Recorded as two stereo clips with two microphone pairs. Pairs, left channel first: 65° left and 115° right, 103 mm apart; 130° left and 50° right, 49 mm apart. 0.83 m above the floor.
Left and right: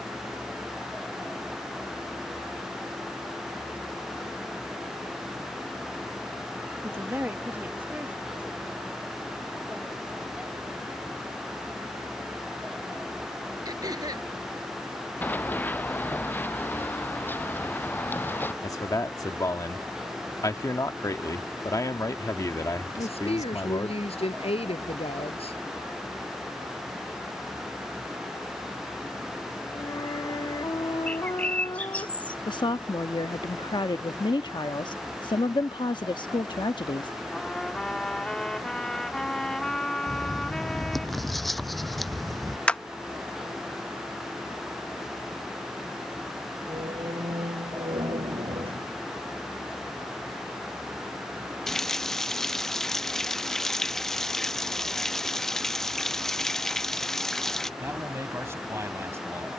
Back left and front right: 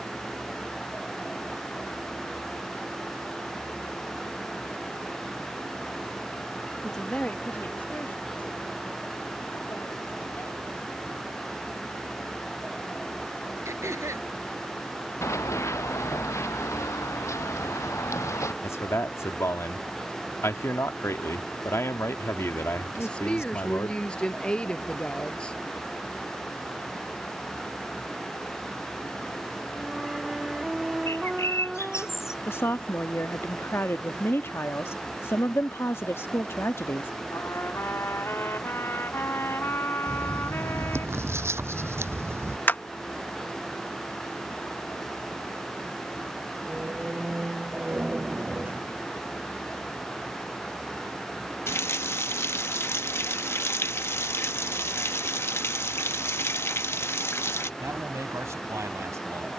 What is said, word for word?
It's a very pretty approach. As for that, said Balin, I fear not greatly, but I am right heavy that I the spears my were lord. used in aid of the dogs. The sophomore year had been crowded with many trials, some of them positive school tragedies. That will make our supply last long.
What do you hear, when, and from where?
6.8 s a woman speaking: 150° right; by 10.6 s 170° left
13.7 s throat clearing: 60° right
15.2 s running footsteps: 140° left
18.6 s a man speaking: 120° left
23.0 s a woman speaking: 60° left
29.7 s a flute: 30° left
31.1 s a bird: 145° left
32.5 s a woman speaking: 105° left
37.3 s a trumpet: 150° left
40.1 s writing: 20° right
42.7 s a clap: 140° left
46.7 s a squeak: 100° right
51.7 s a running tap: 150° left
57.8 s a man speaking: 50° right